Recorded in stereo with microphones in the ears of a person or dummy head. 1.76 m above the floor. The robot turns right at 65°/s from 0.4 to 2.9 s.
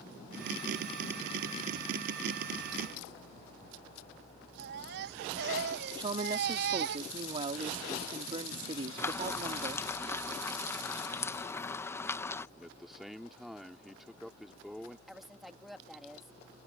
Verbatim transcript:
Tom and Nessa's soldiers meanwhile wasted and burned cities without number. At the same time, he took up his bow and... Ever since I grew up, that is.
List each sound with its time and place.
4.6 s a baby crying: 55° right (ahead or behind)
6.0 s a woman speaking: 30° right (ahead or behind)
9.0 s frying: 15° left (ahead or behind)
12.6 s a man speaking: centre (ahead or behind)
15.1 s a woman speaking: centre (ahead or behind)